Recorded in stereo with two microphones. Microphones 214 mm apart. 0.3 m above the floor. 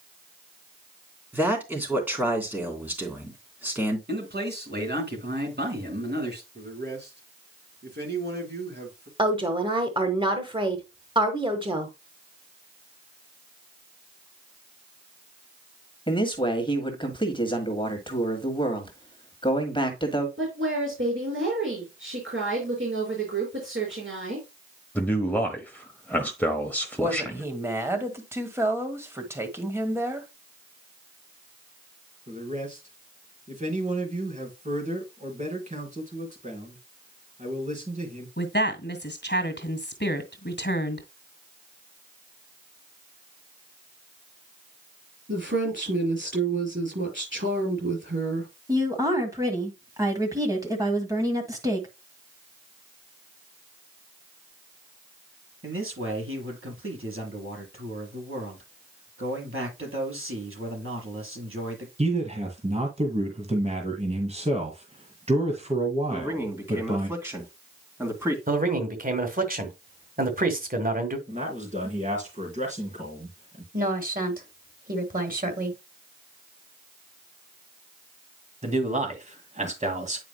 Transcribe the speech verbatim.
That is what Trysdale was doing. Stand in the place laid occupied by him and others. For the rest, if any one of you have... Ojo and I are not afraid. Are we, Ojo? In this way, he would complete his underwater tour of the world, going back to the... But where is baby Larry? She cried, looking over the group with searching eye. The new life, asked Alice, flushing. Wasn't he mad at the two fellows for taking him there? For the rest, if any one of you have further or better counsel to expound, I will listen to him. With that, Missus Chatterton's spirit returned. The French minister was as much charmed with her. You are pretty. I'd repeat it if I was burning at the stake. In this way, he would complete his underwater tour of the world, going back to those seas where the Nautilus enjoyed the... He that hath not the root of the matter in himself dureth for a while. The ringing became an by... affliction, and the priest... The ringing became an affliction, and the priests could not endure... When that was done, he asked for a dressing comb. And... No, I shan't, he replied shortly. The new life, asked Alice.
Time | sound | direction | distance
1.3 | a man speaking | 10° right (ahead or behind) | 3 m
4.1 | a man speaking | 50° right (ahead or behind) | 4 m
6.5 | a man speaking | 55° right (ahead or behind) | 4 m
9.2 | a woman speaking | 25° right (ahead or behind) | 1.2 m
16.1 | a man speaking | 20° left (ahead or behind) | 1.7 m
20.4 | a woman speaking | 70° right (ahead or behind) | 5 m
24.9 | a man speaking | 5° left (ahead or behind) | 1.1 m
27.0 | a woman speaking | 10° right (ahead or behind) | 1.8 m
32.3 | a man speaking | 35° right (ahead or behind) | 3.5 m
38.4 | a woman speaking | 55° left (ahead or behind) | 2 m
45.3 | a woman speaking | 55° right (ahead or behind) | 4.5 m
48.7 | a woman speaking | 15° right (ahead or behind) | 1.8 m
55.6 | a man speaking | 75° right (ahead or behind) | 6 m
62.0 | a man speaking | 30° right (ahead or behind) | 1.7 m
66.1 | a man speaking | 10° right (ahead or behind) | 2.5 m
68.5 | a man speaking | 40° right (ahead or behind) | 1.7 m
71.3 | a man speaking | 35° right (ahead or behind) | 3.5 m
73.7 | a woman speaking | 40° right (ahead or behind) | 2 m
78.6 | a man speaking | 35° right (ahead or behind) | 2.5 m